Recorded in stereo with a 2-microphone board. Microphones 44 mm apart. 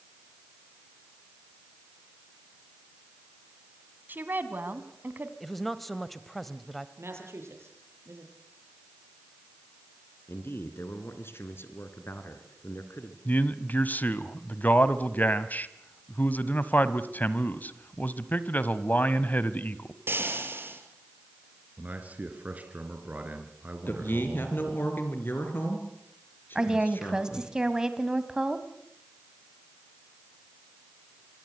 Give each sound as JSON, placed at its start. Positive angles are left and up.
{"t": 4.1, "sound": "a woman speaking", "side_deg": -50, "distance_m": 2.0}
{"t": 5.4, "sound": "a woman speaking", "side_deg": 5, "distance_m": 1.2}
{"t": 7.0, "sound": "a woman speaking", "side_deg": -80, "distance_m": 6.0}
{"t": 10.3, "sound": "a man speaking", "side_deg": 65, "distance_m": 3.5}
{"t": 13.2, "sound": "a man speaking", "side_deg": 45, "distance_m": 1.3}
{"t": 20.1, "sound": "frying", "side_deg": -60, "distance_m": 3.5}
{"t": 21.8, "sound": "a man speaking", "side_deg": -35, "distance_m": 3.5}
{"t": 23.9, "sound": "a man speaking", "side_deg": 55, "distance_m": 4.5}
{"t": 26.6, "sound": "a woman speaking", "side_deg": -15, "distance_m": 1.7}